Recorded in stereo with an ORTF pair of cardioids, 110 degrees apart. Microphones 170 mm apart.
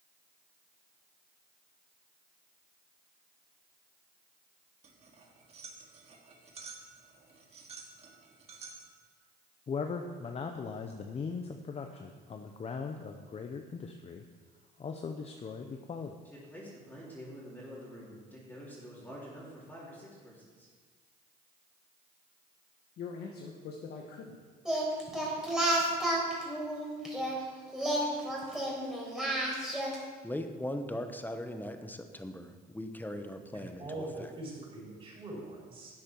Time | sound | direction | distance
4.8 | cutlery clinking | 40° right | 1.8 m
9.7 | a man speaking | 35° left | 0.7 m
16.2 | a man speaking | 10° left | 3.5 m
23.0 | a man speaking | 65° left | 1.2 m
24.6 | singing | 5° right | 3.5 m
30.2 | a man speaking | 10° left | 0.9 m
33.5 | a man speaking | 30° right | 6 m